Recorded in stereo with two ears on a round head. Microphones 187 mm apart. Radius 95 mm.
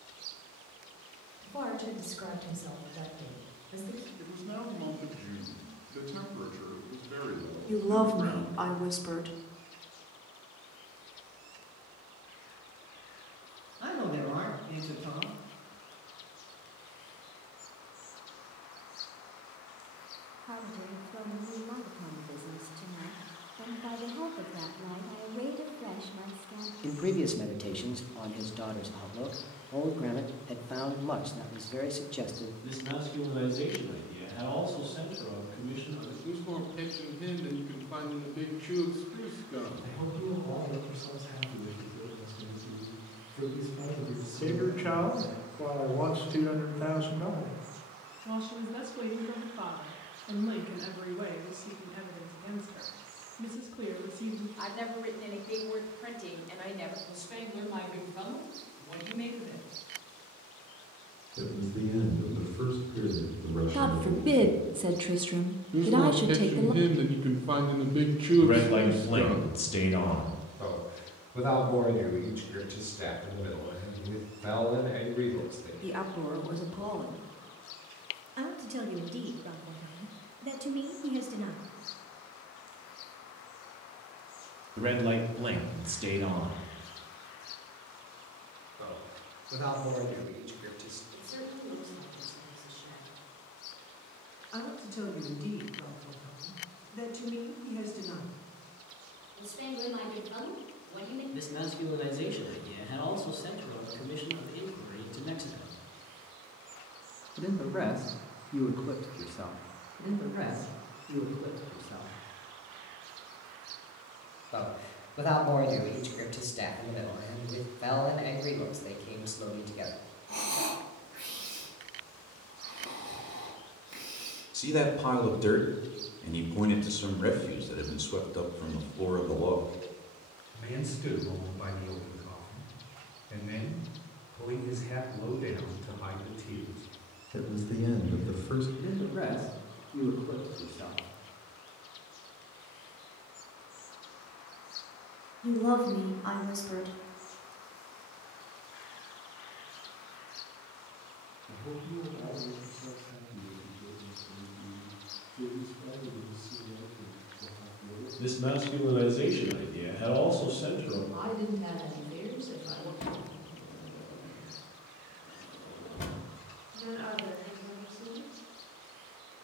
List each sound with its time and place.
1.4 s a woman speaking: 5° right (ahead or behind), 2 m; by 4.1 s 50° right (ahead or behind), 1.8 m
4.2 s a man speaking: 45° right (ahead or behind), 1.2 m
7.7 s a woman speaking: centre (ahead or behind), 1.0 m
13.8 s a man speaking: 30° right (ahead or behind), 1.1 m
20.5 s a woman speaking: 20° right (ahead or behind), 0.9 m
26.8 s a man speaking: 5° left (ahead or behind), 0.7 m
32.6 s a man speaking: 5° right (ahead or behind), 3.5 m
36.2 s a man speaking: centre (ahead or behind), 1.0 m
39.8 s a man speaking: centre (ahead or behind), 3 m
44.4 s a man speaking: 5° left (ahead or behind), 1.0 m
48.2 s a woman speaking: 20° right (ahead or behind), 0.7 m
54.6 s a woman speaking: centre (ahead or behind), 1.3 m
57.0 s a woman speaking: centre (ahead or behind), 3 m
61.4 s a man speaking: 20° right (ahead or behind), 2.0 m
63.7 s a woman speaking: 25° right (ahead or behind), 0.6 m
65.7 s a man speaking: 25° right (ahead or behind), 0.6 m
68.4 s a man speaking: 30° left (ahead or behind), 1.0 m
70.6 s a man speaking: 10° right (ahead or behind), 2.5 m
75.8 s a woman speaking: 5° right (ahead or behind), 1.0 m
78.4 s a woman speaking: 30° right (ahead or behind), 0.7 m
84.8 s a man speaking: 25° right (ahead or behind), 1.0 m
88.8 s a man speaking: 65° right (ahead or behind), 1.6 m
91.1 s a woman speaking: 60° right (ahead or behind), 2.5 m
94.5 s a woman speaking: 10° left (ahead or behind), 1.6 m
99.4 s a woman speaking: 60° right (ahead or behind), 3 m
101.3 s a man speaking: 40° left (ahead or behind), 1.3 m
107.4 s a man speaking: centre (ahead or behind), 0.7 m
110.0 s a man speaking: 40° right (ahead or behind), 1.4 m
114.5 s a man speaking: 30° left (ahead or behind), 1.2 m
120.3 s breathing: 55° right (ahead or behind), 3 m
124.5 s a man speaking: 15° left (ahead or behind), 0.8 m
130.5 s a man speaking: 15° left (ahead or behind), 2 m
137.3 s a man speaking: 25° left (ahead or behind), 1.5 m
138.8 s a man speaking: 15° left (ahead or behind), 1.1 m
145.4 s a woman speaking: 20° left (ahead or behind), 2.5 m
151.5 s a man speaking: 25° left (ahead or behind), 3.5 m
158.2 s a man speaking: 15° left (ahead or behind), 3 m
161.1 s a woman speaking: 40° right (ahead or behind), 2 m
163.0 s a sliding door: 35° left (ahead or behind), 0.9 m
166.7 s a woman speaking: 55° right (ahead or behind), 1.3 m